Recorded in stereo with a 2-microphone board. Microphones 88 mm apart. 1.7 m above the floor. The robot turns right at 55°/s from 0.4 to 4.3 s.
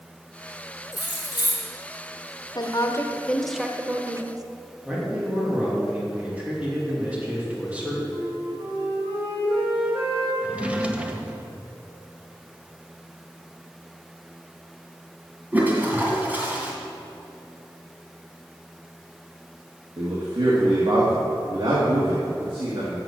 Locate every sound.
0.9 s keys jangling: 90° left, 2.5 m; by 1.7 s 130° left, 2.5 m
2.5 s a woman speaking: 125° left, 1.0 m; by 4.4 s 135° right, 1.0 m
4.8 s a man speaking: 15° right (ahead or behind), 2.5 m
8.1 s a flute: 85° right, 3 m
10.4 s a drawer: 15° right (ahead or behind), 0.8 m
15.5 s a toilet flushing: 20° right (ahead or behind), 2 m
20.0 s a man speaking: 70° right (ahead or behind), 2 m